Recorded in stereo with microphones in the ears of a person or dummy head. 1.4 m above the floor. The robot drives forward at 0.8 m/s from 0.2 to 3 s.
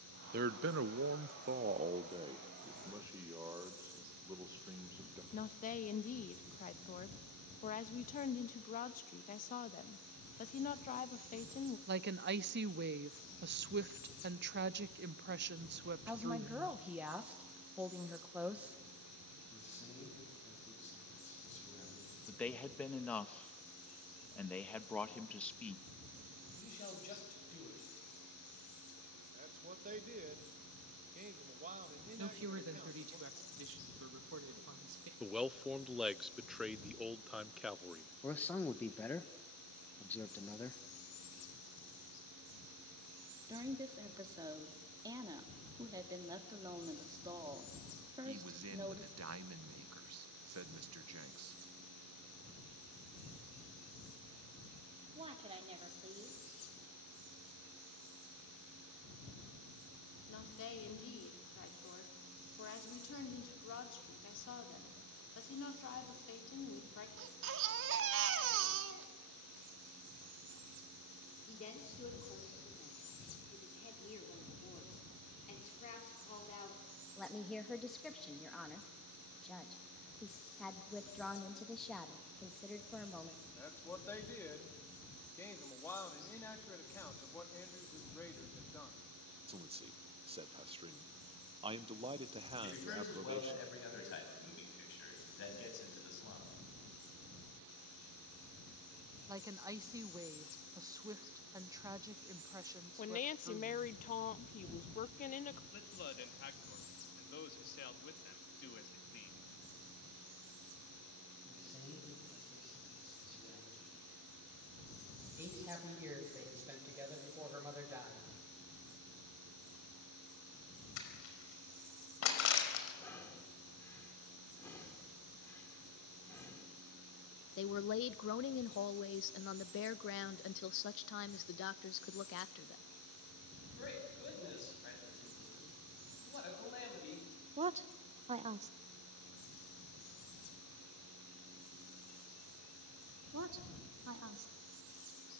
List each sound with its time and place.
0.3 s a man speaking: 45° right (ahead or behind), 0.9 m; by 5.2 s 20° right (ahead or behind), 1.7 m
5.3 s a woman speaking: 35° left (ahead or behind), 1.3 m
11.9 s a woman speaking: 60° right (ahead or behind), 0.6 m
16.1 s a woman speaking: 5° right (ahead or behind), 1.5 m
19.5 s a man speaking: 25° left (ahead or behind), 9.5 m
22.3 s a man speaking: 10° left (ahead or behind), 1.3 m
26.6 s a man speaking: 40° left (ahead or behind), 8 m
29.3 s a man speaking: 45° right (ahead or behind), 1.8 m
32.2 s a woman speaking: 65° right (ahead or behind), 1.4 m
35.2 s a man speaking: centre (ahead or behind), 0.6 m
38.2 s a man speaking: 10° left (ahead or behind), 1.1 m
43.5 s a woman speaking: 15° right (ahead or behind), 2.5 m
48.2 s a man speaking: 80° right, 1.1 m
55.1 s a woman speaking: 40° right (ahead or behind), 3 m
60.3 s a woman speaking: 65° left (ahead or behind), 4 m
67.2 s a baby crying: 70° right (ahead or behind), 1.6 m
71.5 s a woman speaking: 45° left (ahead or behind), 4.5 m
77.2 s a woman speaking: 5° right (ahead or behind), 1.7 m
83.6 s a man speaking: 5° left (ahead or behind), 3 m
89.5 s a man speaking: 35° right (ahead or behind), 0.8 m
92.6 s a man speaking: 65° left (ahead or behind), 7.5 m
99.3 s a woman speaking: 25° right (ahead or behind), 0.8 m
103.0 s a woman speaking: 35° left (ahead or behind), 0.7 m
105.7 s a man speaking: 60° left (ahead or behind), 2.5 m
111.5 s a man speaking: 15° left (ahead or behind), 9 m
115.4 s a man speaking: 5° right (ahead or behind), 6.5 m
121.0 s crushing: 70° left (ahead or behind), 6 m
123.0 s breathing: 5° left (ahead or behind), 3 m
127.6 s a woman speaking: 60° left (ahead or behind), 0.6 m
133.8 s a man speaking: 50° left (ahead or behind), 8.5 m
137.6 s a woman speaking: 40° right (ahead or behind), 0.8 m
143.3 s a woman speaking: 85° right, 2.5 m